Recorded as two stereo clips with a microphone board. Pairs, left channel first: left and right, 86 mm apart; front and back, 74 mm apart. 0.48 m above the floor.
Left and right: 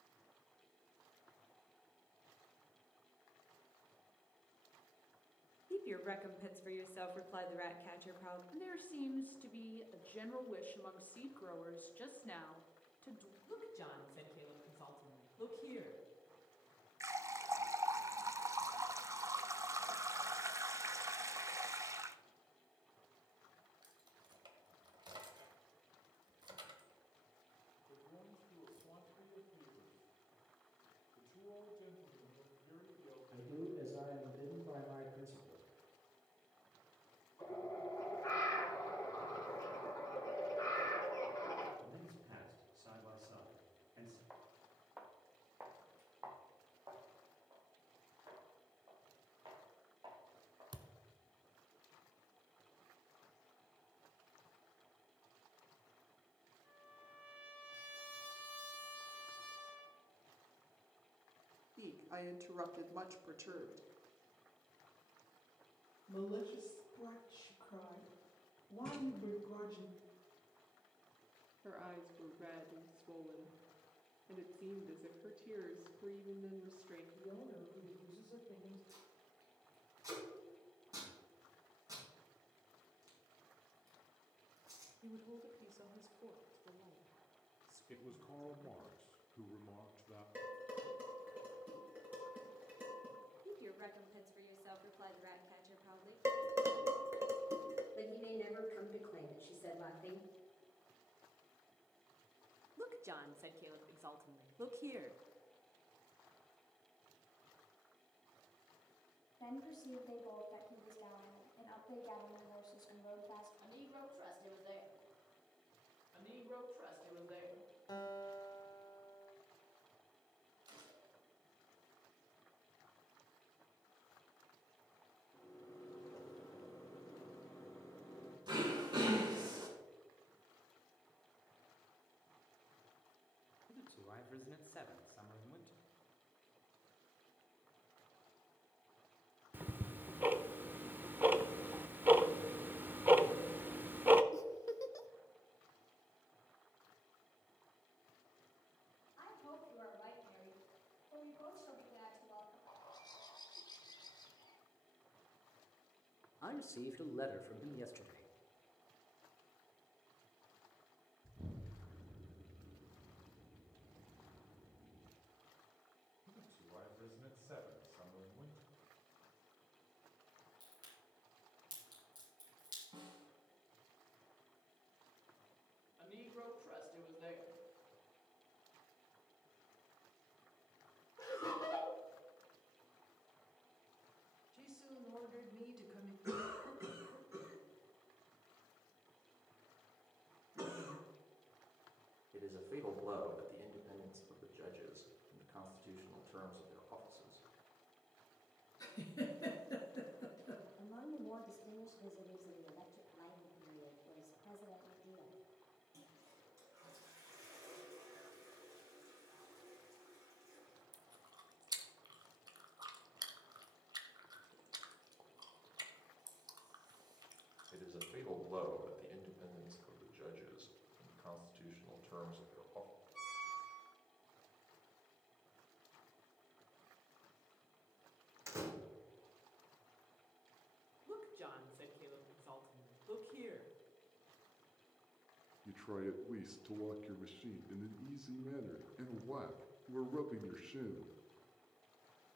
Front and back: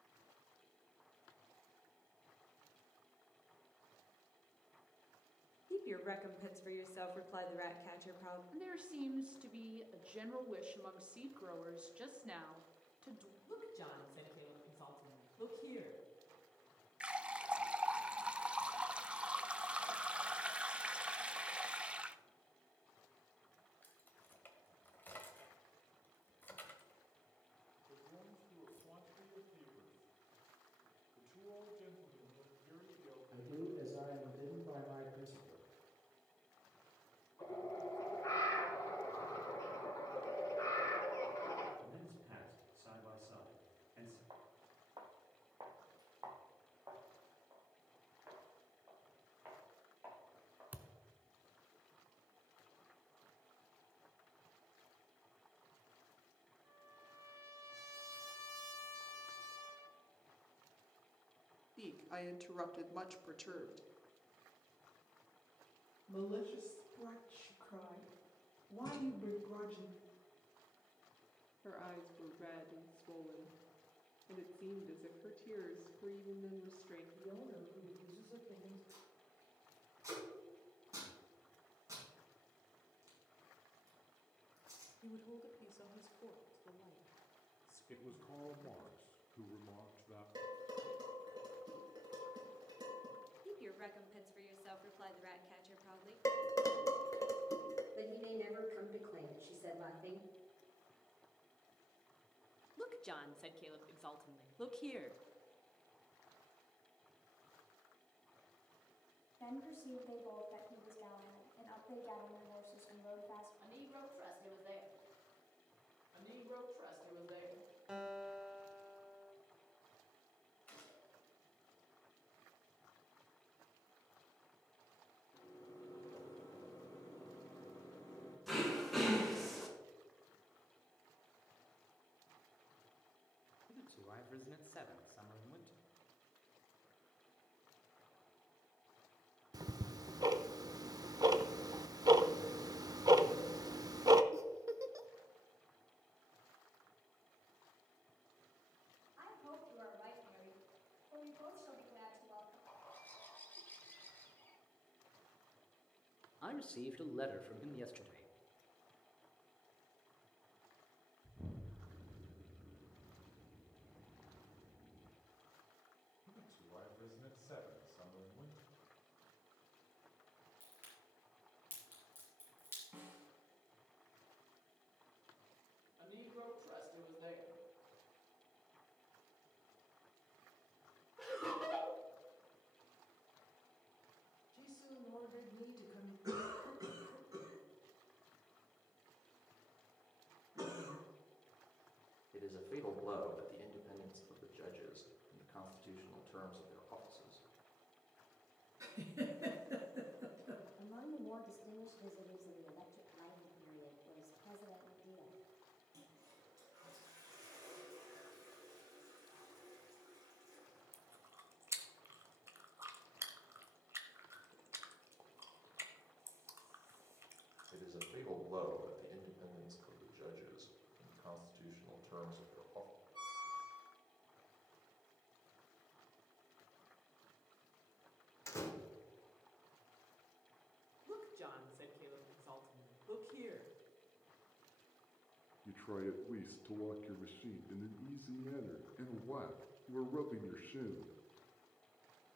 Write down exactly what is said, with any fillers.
Keep your recompense for yourself, replied the rat catcher proudly. There seems to be a general wish among seed growers just now to d- Look, John, said Caleb consultingly. Look here. I interrupted, much perturbed. Malicious sport, she cried. Why are you begrudging? Her eyes were red and swollen, and it seemed as if her tears were even then restrained. The owner who uses a thing. He would hold a piece on his fork to the light. It was Karl Marx who remarked that... Your recompense for yourself, replied the rat catcher proudly. But he may never come to claim it, she said, laughing. Look, John, said Caleb exultingly. Look here. Then perceived they both that he was down, and up they gathered their horses and rode fast. A Negro trusty was there. A Negro trusty was there. I have risen at seven, summer and winter. I hope you are right, Mary, for we both shall be glad to welcome. I received a letter from him yesterday. Risen at seven, summer and winter. A Negro trusty was there. She soon ordered me to come. It is a fatal blow at the independence of the judges and the constitutional terms of their offices. Among the more distinguished visitors of the electric lighting period was President Medina. It is a fatal blow at the independence of the judges and the constitutional terms of their office. John, said Caleb exultingly. Look here. You try at least to walk your machine in an easy manner, and whack, you are rubbing your shin.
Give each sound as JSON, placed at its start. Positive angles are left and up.
{"t": 5.7, "sound": "a woman speaking", "azimuth_deg": 35, "distance_m": 1.1}
{"t": 8.5, "sound": "a woman speaking", "azimuth_deg": 125, "distance_m": 1.0}
{"t": 13.5, "sound": "a woman speaking", "azimuth_deg": 40, "distance_m": 3.5}
{"t": 17.0, "sound": "a running tap", "azimuth_deg": -115, "distance_m": 0.5}
{"t": 23.8, "sound": "keys jangling", "azimuth_deg": -65, "distance_m": 1.3}
{"t": 27.9, "sound": "a man speaking", "azimuth_deg": 100, "distance_m": 3.0}
{"t": 33.3, "sound": "a man speaking", "azimuth_deg": -145, "distance_m": 2.5}
{"t": 37.4, "sound": "a bird", "azimuth_deg": 45, "distance_m": 3.5}
{"t": 41.8, "sound": "a man speaking", "azimuth_deg": -130, "distance_m": 5.5}
{"t": 44.3, "sound": "footsteps", "azimuth_deg": 175, "distance_m": 1.6}
{"t": 50.7, "sound": "a thud", "azimuth_deg": -110, "distance_m": 0.8}
{"t": 56.6, "sound": "a trumpet", "azimuth_deg": -155, "distance_m": 1.8}
{"t": 61.8, "sound": "a woman speaking", "azimuth_deg": -85, "distance_m": 1.0}
{"t": 66.1, "sound": "a woman speaking", "azimuth_deg": 70, "distance_m": 1.9}
{"t": 68.8, "sound": "a splash", "azimuth_deg": 10, "distance_m": 2.5}
{"t": 71.6, "sound": "a woman speaking", "azimuth_deg": -35, "distance_m": 0.9}
{"t": 77.1, "sound": "a woman speaking", "azimuth_deg": 70, "distance_m": 2.0}
{"t": 78.9, "sound": "tape being pulled", "azimuth_deg": -135, "distance_m": 4.5}
{"t": 85.0, "sound": "a woman speaking", "azimuth_deg": -45, "distance_m": 1.2}
{"t": 87.9, "sound": "a man speaking", "azimuth_deg": 30, "distance_m": 0.8}
{"t": 90.3, "sound": "dishes clattering", "azimuth_deg": -160, "distance_m": 4.0}
{"t": 93.5, "sound": "a woman speaking", "azimuth_deg": -95, "distance_m": 1.3}
{"t": 96.2, "sound": "dishes clattering", "azimuth_deg": -35, "distance_m": 1.3}
{"t": 98.0, "sound": "a woman speaking", "azimuth_deg": 140, "distance_m": 1.6}
{"t": 102.8, "sound": "a woman speaking", "azimuth_deg": -75, "distance_m": 0.8}
{"t": 109.4, "sound": "a woman speaking", "azimuth_deg": 55, "distance_m": 3.0}
{"t": 113.6, "sound": "a woman speaking", "azimuth_deg": -115, "distance_m": 3.5}
{"t": 116.1, "sound": "a woman speaking", "azimuth_deg": -150, "distance_m": 5.0}
{"t": 117.9, "sound": "a guitar", "azimuth_deg": 105, "distance_m": 1.6}
{"t": 120.7, "sound": "a gunshot", "azimuth_deg": -70, "distance_m": 2.0}
{"t": 125.3, "sound": "a microwave", "azimuth_deg": 40, "distance_m": 4.0}
{"t": 128.5, "sound": "throat clearing", "azimuth_deg": -85, "distance_m": 2.5}
{"t": 133.7, "sound": "a man speaking", "azimuth_deg": 45, "distance_m": 1.2}
{"t": 139.5, "sound": "ticking", "azimuth_deg": -155, "distance_m": 0.5}
{"t": 144.3, "sound": "a giggle", "azimuth_deg": 140, "distance_m": 0.6}
{"t": 149.2, "sound": "a woman speaking", "azimuth_deg": 125, "distance_m": 3.0}
{"t": 152.7, "sound": "a bird", "azimuth_deg": 65, "distance_m": 1.1}
{"t": 156.4, "sound": "a man speaking", "azimuth_deg": 65, "distance_m": 0.9}
{"t": 161.2, "sound": "an explosion", "azimuth_deg": -115, "distance_m": 2.5}
{"t": 166.3, "sound": "a man speaking", "azimuth_deg": -30, "distance_m": 2.5}
{"t": 170.6, "sound": "a crack", "azimuth_deg": -120, "distance_m": 4.5}
{"t": 172.9, "sound": "a snare drum", "azimuth_deg": -115, "distance_m": 2.0}
{"t": 176.0, "sound": "a woman speaking", "azimuth_deg": -165, "distance_m": 4.5}
{"t": 181.2, "sound": "laughter", "azimuth_deg": 90, "distance_m": 1.4}
{"t": 184.5, "sound": "a woman speaking", "azimuth_deg": -5, "distance_m": 2.5}
{"t": 186.2, "sound": "a cough", "azimuth_deg": -145, "distance_m": 5.5}
{"t": 192.3, "sound": "a man speaking", "azimuth_deg": -55, "distance_m": 1.6}
{"t": 198.8, "sound": "a giggle", "azimuth_deg": 135, "distance_m": 2.5}
{"t": 200.8, "sound": "a woman speaking", "azimuth_deg": 40, "distance_m": 3.0}
{"t": 205.9, "sound": "a toilet flushing", "azimuth_deg": -145, "distance_m": 4.5}
{"t": 210.9, "sound": "chewing", "azimuth_deg": -125, "distance_m": 1.1}
{"t": 217.7, "sound": "a man speaking", "azimuth_deg": -165, "distance_m": 2.0}
{"t": 223.1, "sound": "a squeak", "azimuth_deg": 180, "distance_m": 2.0}
{"t": 228.5, "sound": "a door slam", "azimuth_deg": -40, "distance_m": 1.3}
{"t": 231.1, "sound": "a woman speaking", "azimuth_deg": -145, "distance_m": 1.5}
{"t": 235.7, "sound": "a man speaking", "azimuth_deg": -15, "distance_m": 0.9}